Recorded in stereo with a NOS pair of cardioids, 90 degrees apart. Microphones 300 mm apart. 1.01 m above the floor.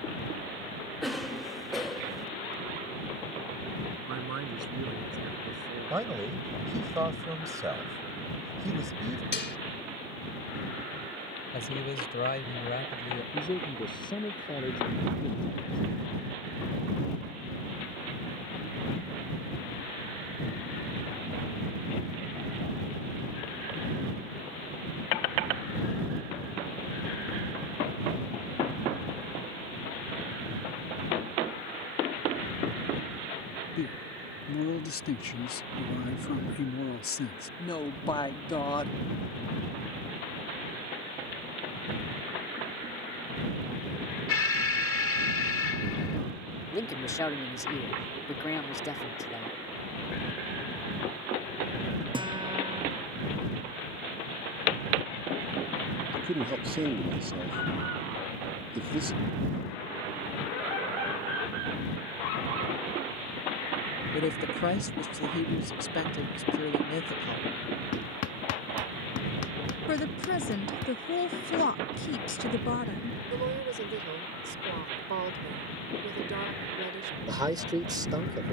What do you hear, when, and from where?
1.0 s a cough: straight ahead
4.1 s a man speaking: 60° right
5.9 s a man speaking: 10° right
9.3 s dishes clattering: 40° left
11.5 s a man speaking: 35° left
13.3 s a man speaking: 15° left
33.8 s a man speaking: 55° left
37.6 s a woman speaking: 15° left
44.3 s an alarm: 55° left
46.7 s a man speaking: 10° left
52.1 s a guitar: 15° right
56.1 s a man speaking: 20° right
64.1 s a woman speaking: 50° left
67.9 s hammering: 65° left
69.9 s a woman speaking: 45° left
73.3 s a woman speaking: 60° right
77.3 s a man speaking: 15° right